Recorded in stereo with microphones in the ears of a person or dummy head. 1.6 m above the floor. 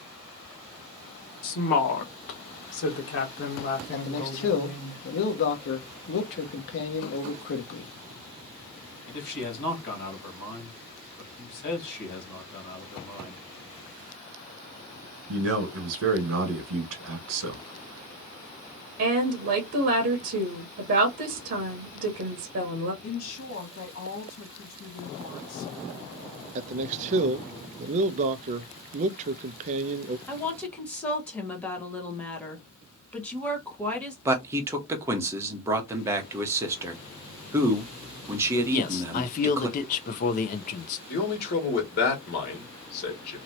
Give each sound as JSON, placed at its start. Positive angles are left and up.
{"t": 1.4, "sound": "a woman speaking", "side_deg": 50, "distance_m": 1.3}
{"t": 3.9, "sound": "a man speaking", "side_deg": 65, "distance_m": 1.0}
{"t": 9.1, "sound": "a man speaking", "side_deg": 55, "distance_m": 2.0}
{"t": 15.3, "sound": "a man speaking", "side_deg": -75, "distance_m": 1.2}
{"t": 19.0, "sound": "a woman speaking", "side_deg": -55, "distance_m": 0.8}
{"t": 23.0, "sound": "a woman speaking", "side_deg": 75, "distance_m": 1.7}
{"t": 26.6, "sound": "a man speaking", "side_deg": -40, "distance_m": 0.5}
{"t": 30.3, "sound": "a woman speaking", "side_deg": 10, "distance_m": 1.2}
{"t": 34.2, "sound": "a man speaking", "side_deg": -15, "distance_m": 1.0}
{"t": 38.7, "sound": "a man speaking", "side_deg": 45, "distance_m": 0.7}
{"t": 41.1, "sound": "a man speaking", "side_deg": 55, "distance_m": 1.8}